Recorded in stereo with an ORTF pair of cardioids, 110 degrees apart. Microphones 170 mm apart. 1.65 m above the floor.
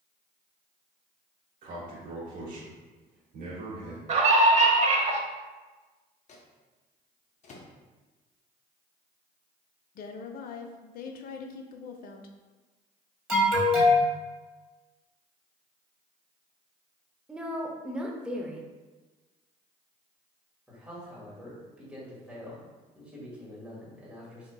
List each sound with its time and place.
1.6 s a man speaking: 55° right, 1.0 m
4.1 s a scream: 40° right, 0.8 m
6.3 s a microwave: 45° left, 0.6 m
9.9 s a woman speaking: 60° left, 0.5 m
13.3 s an alarm: straight ahead, 1.9 m
17.3 s a woman speaking: 5° right, 0.6 m
20.7 s a man speaking: 5° right, 1.6 m